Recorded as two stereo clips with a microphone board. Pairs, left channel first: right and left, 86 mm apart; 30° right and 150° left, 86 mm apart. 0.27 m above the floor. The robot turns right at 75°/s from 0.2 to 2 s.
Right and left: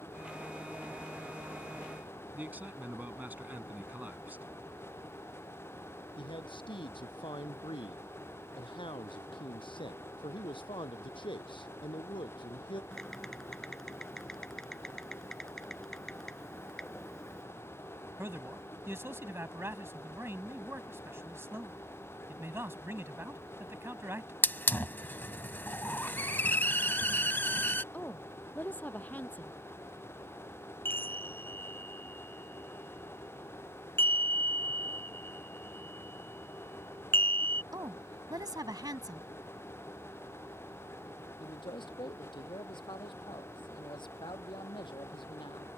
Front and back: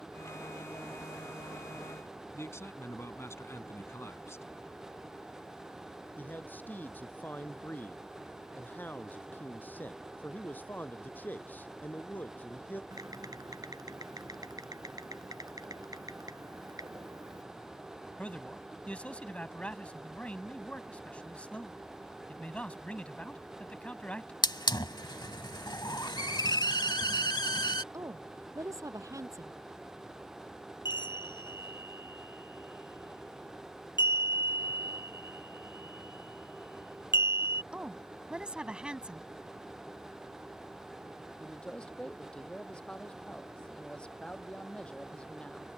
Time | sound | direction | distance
2.3 | a man speaking | 25° left | ?
6.2 | a man speaking | 100° right | ?
12.9 | typing on a keyboard | 175° right | ?
18.2 | a man speaking | 40° left | ?
24.4 | a hiss | 30° right | ?
27.9 | a woman speaking | 160° right | ?
30.9 | a chime | 25° right | ?
37.7 | a woman speaking | 75° left | ?
41.4 | a man speaking | 110° right | ?